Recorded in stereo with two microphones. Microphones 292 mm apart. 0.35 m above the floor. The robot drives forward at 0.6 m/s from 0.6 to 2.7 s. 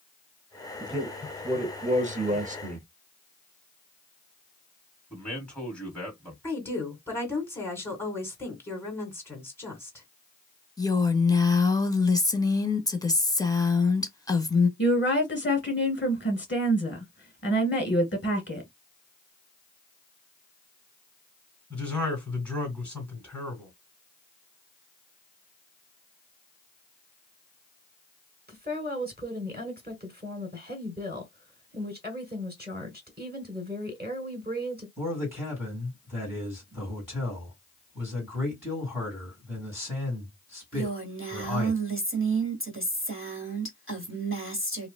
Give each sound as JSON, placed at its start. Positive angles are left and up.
{"t": 0.8, "sound": "a man speaking", "side_deg": -15, "distance_m": 1.3}
{"t": 5.1, "sound": "a man speaking", "side_deg": 5, "distance_m": 2.0}
{"t": 6.4, "sound": "a woman speaking", "side_deg": 10, "distance_m": 2.5}
{"t": 10.8, "sound": "a woman speaking", "side_deg": 10, "distance_m": 0.9}
{"t": 14.8, "sound": "a woman speaking", "side_deg": 40, "distance_m": 2.0}
{"t": 21.7, "sound": "a man speaking", "side_deg": 5, "distance_m": 2.5}
{"t": 28.5, "sound": "a woman speaking", "side_deg": -35, "distance_m": 1.7}
{"t": 35.0, "sound": "a man speaking", "side_deg": 0, "distance_m": 2.5}
{"t": 40.7, "sound": "a woman speaking", "side_deg": -45, "distance_m": 1.7}